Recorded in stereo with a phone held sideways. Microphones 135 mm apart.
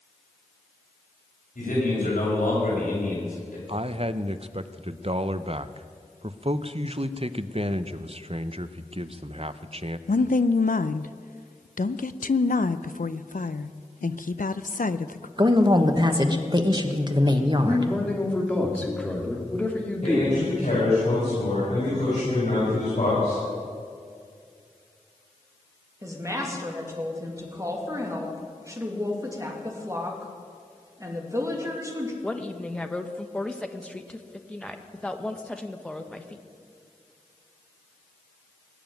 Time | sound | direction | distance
1.6 | a man speaking | 80° left | 7 m
3.7 | a man speaking | 45° right (ahead or behind) | 0.6 m
10.1 | a woman speaking | 85° left | 0.5 m
15.4 | a man speaking | 35° right (ahead or behind) | 1.2 m
17.6 | a man speaking | 10° left (ahead or behind) | 2.5 m
20.0 | a man speaking | 60° left (ahead or behind) | 7 m
26.0 | a woman speaking | 20° right (ahead or behind) | 2 m
32.2 | a woman speaking | 10° left (ahead or behind) | 1.0 m